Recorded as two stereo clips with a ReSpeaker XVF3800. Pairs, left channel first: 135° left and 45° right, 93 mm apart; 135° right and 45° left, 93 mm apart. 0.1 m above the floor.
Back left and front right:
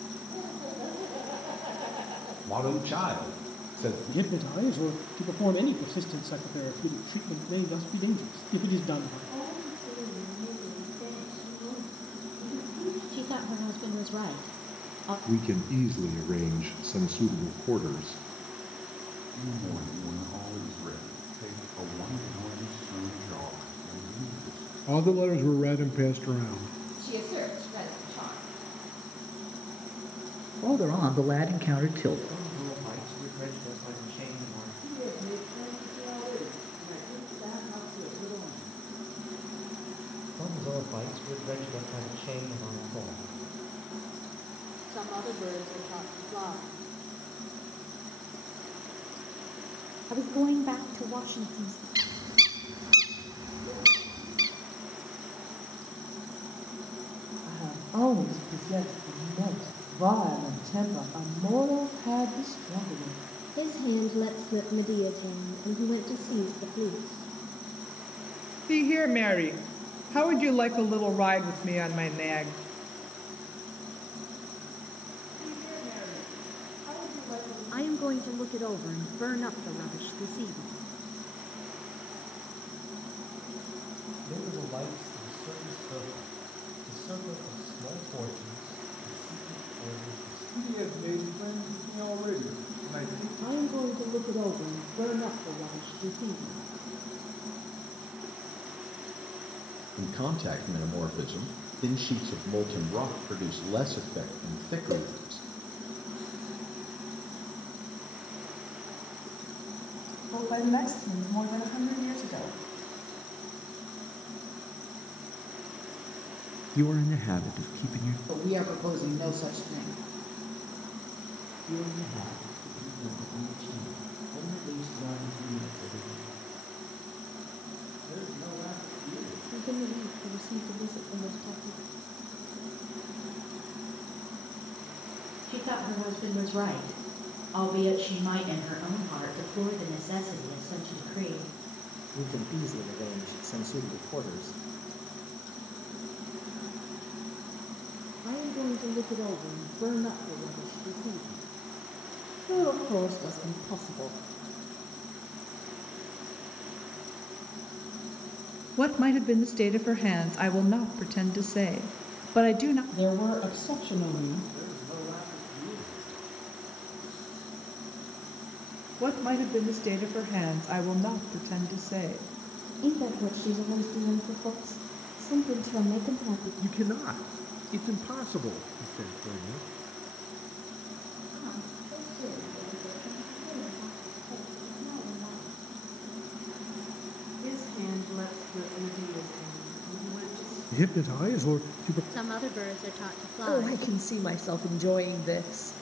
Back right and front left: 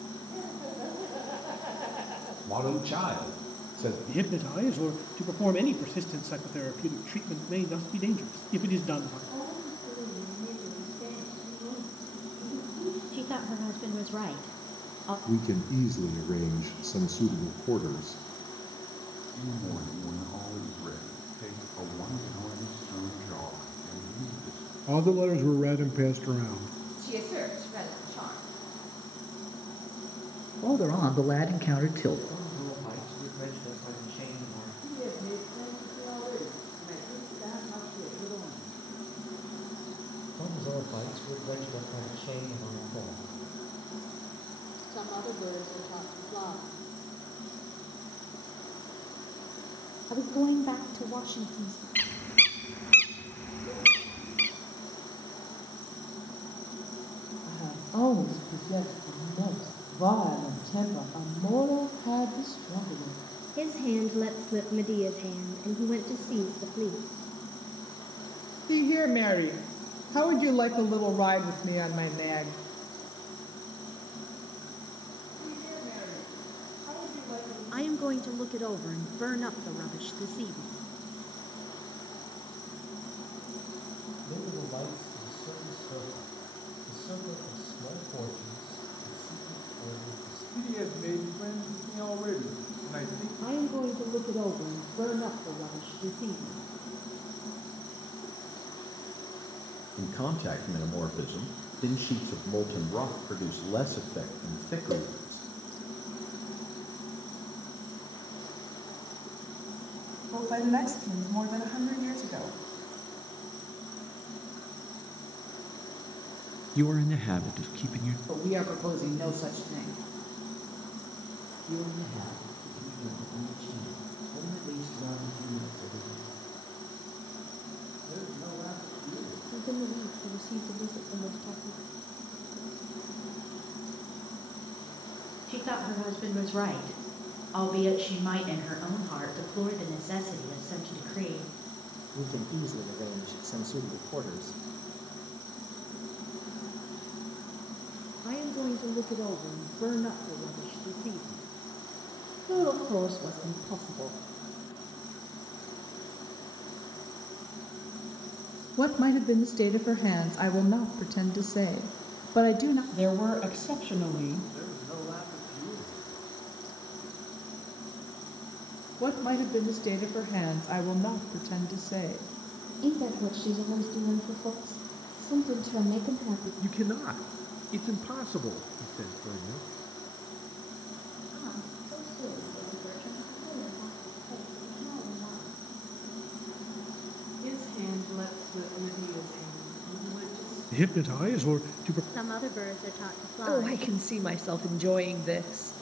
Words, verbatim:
Modern child says the hypnotized or to perform any persistent psychotherapeutic treatment may thus be dangerous if it is done by. She thought her husband was right. I'll we can easily arrange some suitable quarters. In the morning, when all is ready, take a one-ounce stone jar and read this. All the letters were read and passed around. She asserts, read as a charm. Further on, the lad encountered Tilda. Some other birds are taught to fly. I was going back to Washington. I have always possessed the most violent temper a mortal had the struggle with. His hand let slip Medea's hand, and he went to seize the fleece. See here, Mary. How would you like a little ride with me on my nag? I am going to look it over and burn up the rubbish this evening. There were the lights of a certain circle, the circle of small fortunes, the secret orders. He has made friends with me already, and I think I am going to look it over and burn up the rubbish this evening. In contact metamorphism, thin sheets of molten rock produce less effect than thicker ones. Built by the Mexicans more than a hundred years ago. You are in the habit of keeping your... But we are proposing no such thing. You are in the habit of keeping your change. Only those surrounding units of it. There's no rapid view. We've been relieved to receive the visit from the public. She thought her husband was right, albeit she might in her own heart deplore the necessity of such a decree. We can easily arrange some suitable quarters. I am going to look it over and burn up the rubbish this evening. That, of course, was impossible. What might have been the state of her hands, I will not pretend to say, but I do not. There were exceptionally. What might have been the state of her hands, I will not pretend to say. Ain't that what she's always doing for folks? Something to make them happy. You cannot. It's impossible, he said firmly. His hand let slip Medea's hand, and he went to hypnotize or to... Some other birds are taught to fly. Oh, I can see myself enjoying this.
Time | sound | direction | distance
0.3 | laughter | 15° right | 9 m
2.5 | a man speaking | 25° left | 5 m
4.1 | a man speaking | 145° left | 1.7 m
9.3 | a woman speaking | 15° left | 9 m
13.1 | a woman speaking | 25° right | 3 m
15.3 | a man speaking | 115° right | 2.0 m
19.3 | a man speaking | 70° right | 5.5 m
24.9 | a man speaking | 85° left | 1.5 m
27.0 | a woman speaking | 15° right | 9 m
30.6 | a man speaking | 95° right | 1.6 m
32.3 | a man speaking | 70° right | 9 m
34.8 | a man speaking | 40° right | 6 m
40.4 | a man speaking | 115° right | 4 m
44.9 | a woman speaking | 105° right | 4.5 m
50.1 | a woman speaking | 100° right | 2 m
52.0 | a bird | 75° right | 0.7 m
57.5 | a woman speaking | 100° right | 4.5 m
63.6 | a woman speaking | 110° left | 1.8 m
68.7 | a woman speaking | 150° right | 1.8 m
75.4 | a woman speaking | 15° left | 6 m
77.7 | a woman speaking | 150° left | 1.2 m
84.3 | a man speaking | 120° right | 3.5 m
90.5 | a man speaking | 60° right | 7 m
93.4 | a woman speaking | 25° right | 3 m
100.0 | a man speaking | 75° right | 3.5 m
104.9 | a cowbell | 5° left | 3 m
110.3 | a woman speaking | 95° left | 6.5 m
116.8 | a man speaking | 150° left | 1.2 m
118.3 | a man speaking | 25° right | 6 m
121.7 | a man speaking | 35° left | 6 m
128.1 | a man speaking | 5° right | 7.5 m
129.5 | a woman speaking | 40° right | 3 m
135.5 | a woman speaking | 40° right | 9 m
142.2 | a man speaking | 85° left | 3 m
148.2 | a woman speaking | 60° right | 2 m
152.5 | a woman speaking | 75° left | 3.5 m
158.8 | a woman speaking | 150° right | 1.6 m
162.9 | a woman speaking | 140° left | 2.5 m
164.5 | a man speaking | 40° right | 6 m
169.0 | a woman speaking | 95° right | 2 m
172.8 | a woman speaking | 15° left | 3.5 m
176.6 | a man speaking | 5° right | 1.3 m
181.3 | a woman speaking | 55° right | 10 m
187.4 | a woman speaking | 15° left | 9 m
190.7 | a man speaking | 120° left | 1.3 m
192.1 | a woman speaking | 155° right | 1.1 m
193.5 | a woman speaking | 120° left | 1.6 m